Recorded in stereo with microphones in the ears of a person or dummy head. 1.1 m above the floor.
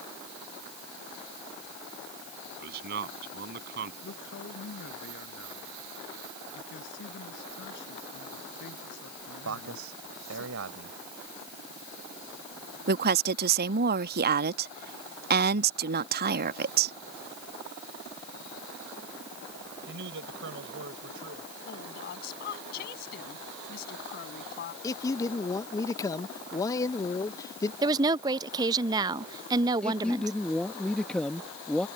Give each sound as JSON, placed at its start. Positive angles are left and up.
{"t": 2.6, "sound": "a man speaking", "side_deg": -50}
{"t": 4.0, "sound": "a man speaking", "side_deg": 55}
{"t": 9.4, "sound": "a man speaking", "side_deg": -70}
{"t": 12.9, "sound": "a woman speaking", "side_deg": -50}
{"t": 19.9, "sound": "a man speaking", "side_deg": -60}
{"t": 21.6, "sound": "a woman speaking", "side_deg": 60}
{"t": 24.8, "sound": "a man speaking", "side_deg": 25}
{"t": 27.8, "sound": "a woman speaking", "side_deg": -20}
{"t": 29.8, "sound": "a man speaking", "side_deg": 10}